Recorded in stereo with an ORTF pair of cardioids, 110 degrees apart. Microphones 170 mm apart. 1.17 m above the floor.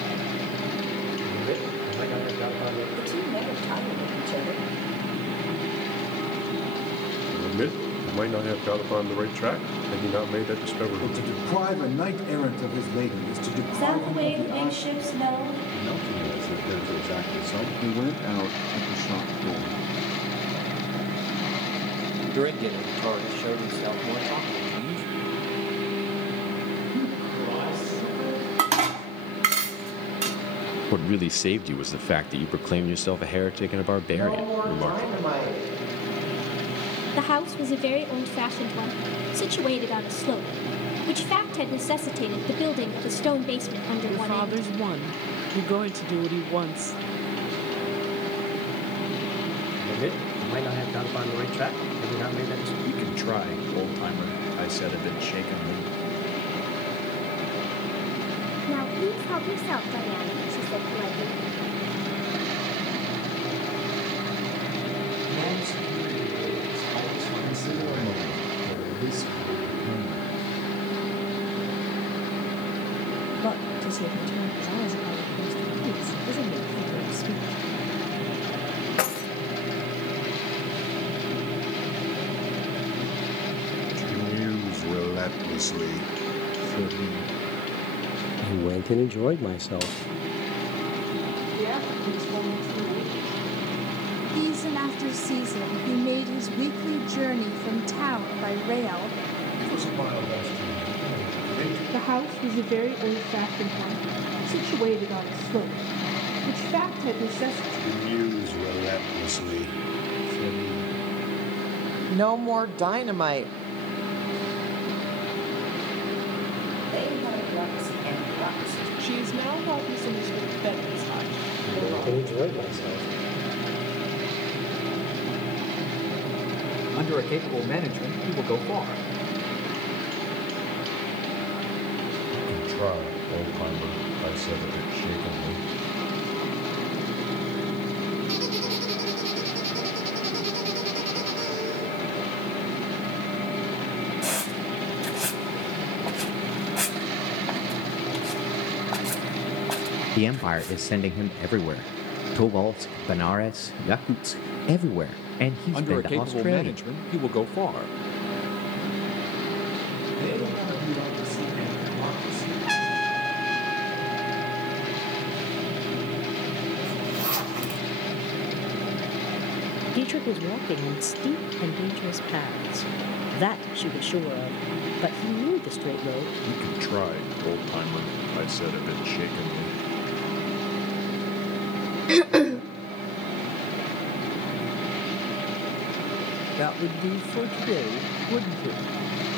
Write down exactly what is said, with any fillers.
The two men are tired of each other. I admit, I might not have got upon the right track had he not made that discovery. But to deprive a knight-errant of his lady is to deprive him of the... Is that the way the big ships know? No, that's exactly so. He went out at the shop door. Drinking and Torres showed himself more talkative than usual. What really saved you was the fact that you proclaimed yourself a heretic and a barbarian. Remarkable. The house was a very old-fashioned one, situated on a slope, which fact had necessitated the building of a stone basement under Your one father's end. One. You're going to do what he wants. Admit, you might not have got upon the right track. Have you not made that? You can try, old-timer. I said a bit shakenly. Now please help yourself, Diana, she said politely. Consider a moment for this But to see if he turned his eyes upon the first place is a mere figure of speech. To muse relentlessly, said he. I went and enjoyed myself. Yeah, he's one Season after season, he made his weekly journey from town by rail. It was a mile last time. The house was a very old-fashioned one, situated on a slope, which fact had necessitated. Muse relentlessly, said he. No more dynamite. She is now helping some of the Bennett's hut. I enjoyed myself. Under a capable management, he will go far. You can try, old-timer, I said a bit shakenly. The Empire is sending him everywhere. Tobolsk, Benares, Yakutsk, everywhere. And he's Under been a capable Australia. management, he will go far. Dietrich was walking in steep and dangerous paths. That she was sure of, but he knew the straight road. You can try, old-timer, I said a bit shakenly. That would do for today, wouldn't it?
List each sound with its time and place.
1.2 s a man speaking: 55° right, 4 m
3.0 s a woman speaking: 30° right, 4.5 m
7.3 s a man speaking: 5° left, 2 m
11.0 s a man speaking: 45° left, 2.5 m
13.7 s a woman speaking: 40° right, 6 m
15.7 s a man speaking: 30° left, 2.5 m
17.8 s a man speaking: 25° left, 1.7 m
22.4 s a man speaking: 40° right, 1.8 m
26.9 s a man speaking: 60° right, 9.5 m
28.6 s dishes clattering: 45° right, 2 m
30.9 s a man speaking: 55° left, 0.6 m
34.1 s a woman speaking: 60° right, 5 m
37.2 s a woman speaking: 45° left, 1.7 m
44.1 s a woman speaking: 45° right, 0.5 m
49.8 s a man speaking: straight ahead, 3 m
52.9 s a man speaking: 70° left, 1.8 m
58.7 s a woman speaking: 20° left, 2.5 m
65.2 s a man speaking: 65° right, 7.5 m
67.4 s a man speaking: 55° right, 5 m
73.4 s a woman speaking: 30° left, 1.6 m
79.0 s keys jangling: 60° left, 0.8 m
84.0 s a man speaking: 20° left, 1.3 m
88.4 s a man speaking: 35° left, 0.6 m
89.8 s a snare drum: 5° left, 3.5 m
91.6 s a woman speaking: 50° right, 4 m
94.3 s a woman speaking: 20° right, 1.2 m
99.6 s a man speaking: 45° right, 6.5 m
101.9 s a woman speaking: 45° right, 1.2 m
107.7 s a man speaking: 55° left, 2.5 m
112.1 s a woman speaking: 30° right, 0.6 m
116.9 s a man speaking: 55° right, 8 m
119.0 s a woman speaking: 40° right, 2 m
121.6 s a man speaking: 20° left, 3.5 m
127.0 s a man speaking: 10° left, 3 m
132.3 s a man speaking: 40° right, 6 m
138.3 s a squeak: 40° right, 4.5 m
144.2 s a squeak: straight ahead, 3 m
150.2 s a man speaking: 60° left, 0.5 m
155.7 s a man speaking: 40° left, 0.6 m
160.2 s a man speaking: 60° right, 7.5 m
162.7 s a trumpet: straight ahead, 1.0 m
166.8 s a zipper: 55° right, 5 m
169.9 s a woman speaking: 45° left, 0.5 m
176.5 s a man speaking: 65° left, 1.3 m
182.1 s throat clearing: 5° right, 0.7 m
186.6 s a man speaking: 45° left, 0.8 m